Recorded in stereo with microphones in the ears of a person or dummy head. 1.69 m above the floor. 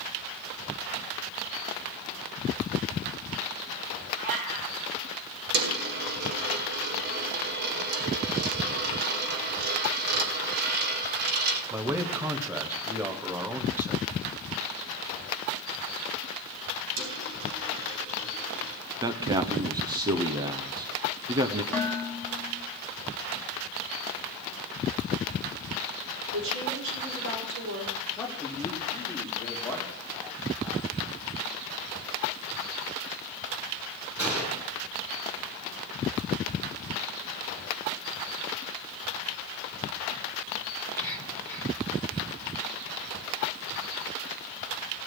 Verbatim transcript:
By way of contrast, we offer our own section. That captain was a silly ass. He got no... The change he was about to work. What do you do? What?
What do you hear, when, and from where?
4.2 s a cat meowing: 50° right (ahead or behind), 5 m
5.5 s a dropped coin: 50° right (ahead or behind), 2.5 m
11.7 s a man speaking: 10° right (ahead or behind), 1.3 m
17.0 s a dropped coin: 70° right (ahead or behind), 4.5 m
19.0 s a man speaking: 20° right (ahead or behind), 0.6 m
21.7 s dishes clattering: 10° left (ahead or behind), 2.5 m
26.3 s a woman speaking: 65° right (ahead or behind), 4 m
28.2 s a man speaking: 10° left (ahead or behind), 2.5 m
34.2 s a gunshot: 15° right (ahead or behind), 6.5 m
40.8 s whispering: 15° left (ahead or behind), 4.5 m